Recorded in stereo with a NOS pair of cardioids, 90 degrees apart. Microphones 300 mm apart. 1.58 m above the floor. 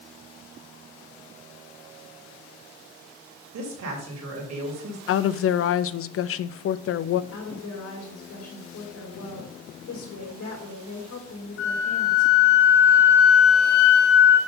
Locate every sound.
3.5 s a woman speaking: 60° right, 3 m
5.1 s a woman speaking: 45° left, 0.6 m
7.3 s a woman speaking: 70° left, 4.5 m
11.6 s a flute: 55° left, 2.5 m